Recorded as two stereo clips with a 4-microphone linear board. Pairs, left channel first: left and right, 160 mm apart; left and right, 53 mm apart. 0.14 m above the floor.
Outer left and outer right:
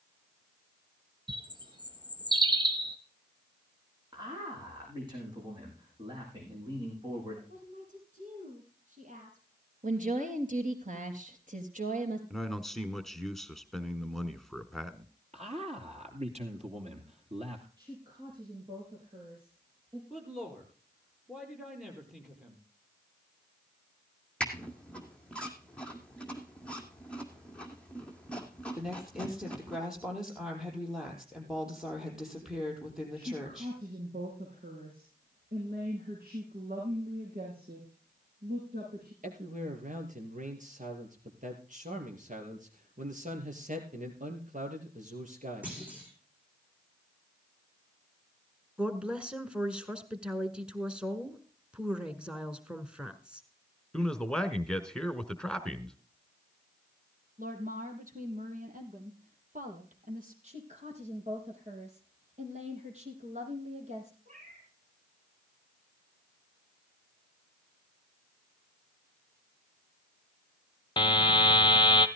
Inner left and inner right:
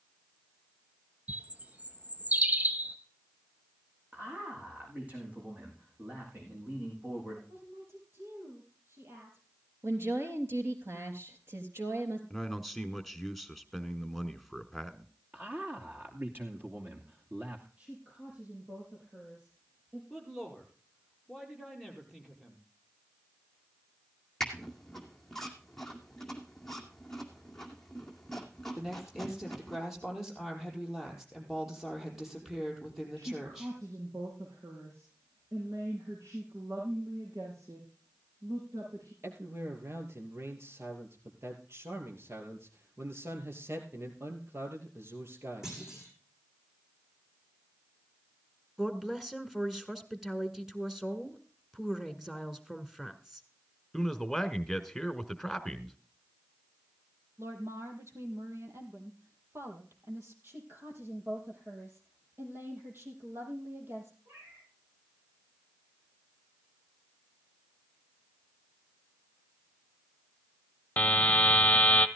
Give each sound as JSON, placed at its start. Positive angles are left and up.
{"t": 1.3, "sound": "a bird", "side_deg": -30, "distance_m": 1.4}
{"t": 4.1, "sound": "a man speaking", "side_deg": -25, "distance_m": 8.0}
{"t": 7.5, "sound": "a woman speaking", "side_deg": -50, "distance_m": 5.0}
{"t": 9.8, "sound": "a woman speaking", "side_deg": -55, "distance_m": 3.0}
{"t": 12.3, "sound": "a man speaking", "side_deg": 0, "distance_m": 1.1}
{"t": 15.3, "sound": "a man speaking", "side_deg": -45, "distance_m": 2.5}
{"t": 17.8, "sound": "a woman speaking", "side_deg": -25, "distance_m": 4.5}
{"t": 20.1, "sound": "a man speaking", "side_deg": 0, "distance_m": 4.5}
{"t": 24.4, "sound": "a squeak", "side_deg": 5, "distance_m": 2.0}
{"t": 28.8, "sound": "a woman speaking", "side_deg": -5, "distance_m": 5.0}
{"t": 33.1, "sound": "a woman speaking", "side_deg": -70, "distance_m": 7.5}
{"t": 39.2, "sound": "a man speaking", "side_deg": -55, "distance_m": 3.0}
{"t": 45.6, "sound": "a clunk", "side_deg": -10, "distance_m": 9.0}
{"t": 48.8, "sound": "a woman speaking", "side_deg": -5, "distance_m": 1.5}
{"t": 53.9, "sound": "a man speaking", "side_deg": 5, "distance_m": 1.2}
{"t": 57.4, "sound": "a woman speaking", "side_deg": -60, "distance_m": 3.5}
{"t": 60.4, "sound": "a woman speaking", "side_deg": -45, "distance_m": 5.0}
{"t": 64.2, "sound": "a cat meowing", "side_deg": -50, "distance_m": 9.0}
{"t": 71.0, "sound": "a buzzer", "side_deg": 30, "distance_m": 0.8}